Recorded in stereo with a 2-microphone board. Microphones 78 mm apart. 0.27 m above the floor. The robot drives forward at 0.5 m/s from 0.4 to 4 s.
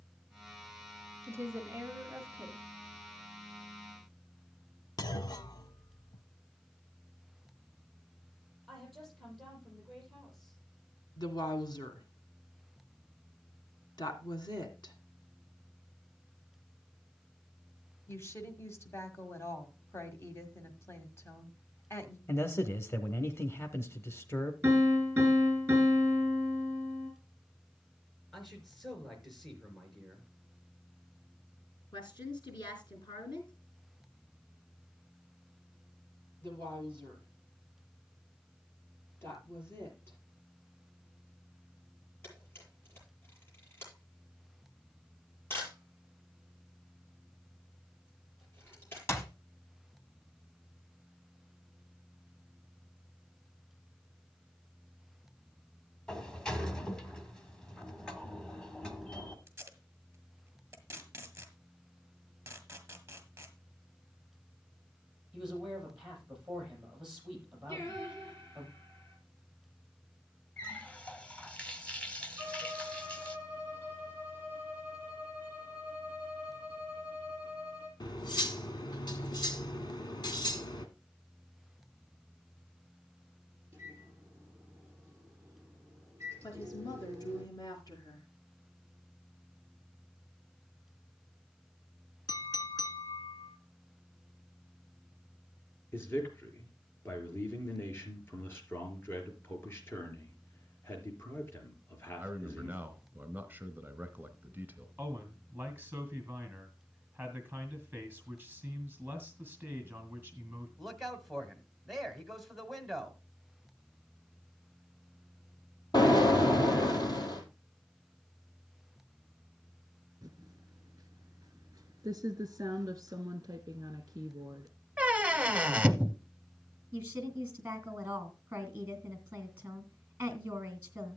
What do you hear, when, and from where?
1.3 s a woman speaking: 30° right (ahead or behind), 1.1 m
5.0 s a clunk: 60° left (ahead or behind), 0.5 m
8.7 s a woman speaking: 5° left (ahead or behind), 7.5 m
11.2 s a woman speaking: 65° left (ahead or behind), 2.5 m
18.1 s a woman speaking: 35° left (ahead or behind), 1.7 m
22.3 s a man speaking: 35° left (ahead or behind), 1.0 m
24.6 s a piano: 25° right (ahead or behind), 4.5 m
28.3 s a man speaking: 5° left (ahead or behind), 4.5 m
31.9 s a woman speaking: 70° left (ahead or behind), 4 m
36.4 s a woman speaking: 35° left (ahead or behind), 6.5 m
42.2 s a camera shutter: 30° left (ahead or behind), 7.5 m
49.1 s a clap: 35° left (ahead or behind), 1.8 m
56.1 s a sliding door: 10° left (ahead or behind), 1.3 m
59.5 s tape being pulled: 30° right (ahead or behind), 1.8 m
65.3 s a man speaking: 10° right (ahead or behind), 7.5 m
67.7 s singing: 35° left (ahead or behind), 4.5 m
70.6 s a running tap: 15° left (ahead or behind), 1.0 m
72.4 s a violin: 20° right (ahead or behind), 8.5 m
78.0 s cutlery clinking: 70° left (ahead or behind), 1.3 m
83.7 s a microwave: 30° right (ahead or behind), 9.5 m
86.4 s a woman speaking: 55° left (ahead or behind), 4.5 m
92.3 s a clink: 60° left (ahead or behind), 1.7 m
95.9 s a man speaking: 30° left (ahead or behind), 4 m
102.2 s a man speaking: 25° right (ahead or behind), 1.0 m
105.0 s a man speaking: 25° right (ahead or behind), 1.9 m
110.8 s a man speaking: centre (ahead or behind), 1.7 m
115.9 s an explosion: 60° left (ahead or behind), 2.5 m
120.2 s typing on a keyboard: 45° right (ahead or behind), 1.2 m
125.0 s a squeak: 15° right (ahead or behind), 0.5 m
126.9 s a woman speaking: 25° right (ahead or behind), 2 m